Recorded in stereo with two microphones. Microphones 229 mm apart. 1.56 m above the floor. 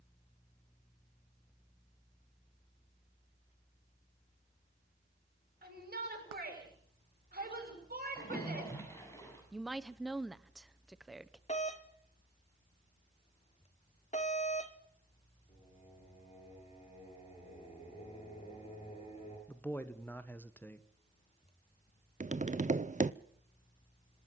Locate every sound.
5.6 s a shout: 40° right (ahead or behind), 7.5 m
8.2 s a splash: 10° left (ahead or behind), 7.5 m
9.5 s a woman speaking: centre (ahead or behind), 1.0 m
11.5 s a doorbell: 30° left (ahead or behind), 1.3 m
15.5 s singing: 25° left (ahead or behind), 10 m
19.5 s a man speaking: 10° left (ahead or behind), 1.5 m
22.2 s tapping: 35° right (ahead or behind), 0.6 m